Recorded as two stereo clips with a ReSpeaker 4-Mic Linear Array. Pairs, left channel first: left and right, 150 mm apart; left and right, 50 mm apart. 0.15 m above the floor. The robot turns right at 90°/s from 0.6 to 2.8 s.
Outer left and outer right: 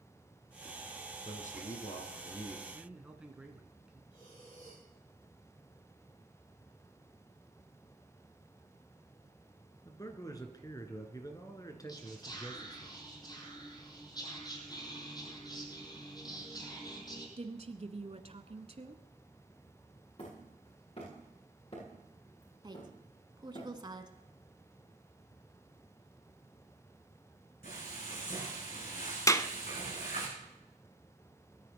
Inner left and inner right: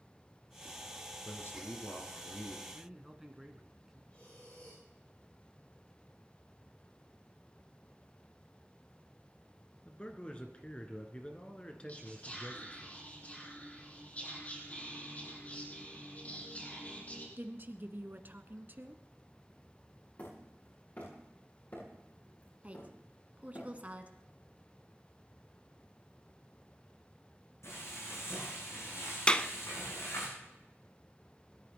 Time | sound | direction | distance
1.2 | a man speaking | 55° left | 2.5 m
2.7 | a man speaking | 15° right (ahead or behind) | 1.8 m
4.1 | breathing | 35° left (ahead or behind) | 9 m
9.8 | a man speaking | 25° left (ahead or behind) | 2.5 m
11.9 | whispering | 30° left (ahead or behind) | 5.5 m
17.4 | a woman speaking | 45° right (ahead or behind) | 1.3 m
20.2 | hammering | 40° left (ahead or behind) | 8.5 m
22.6 | a woman speaking | 30° right (ahead or behind) | 1.4 m
27.6 | frying | 75° left (ahead or behind) | 8 m
29.3 | a clap | 20° left (ahead or behind) | 0.9 m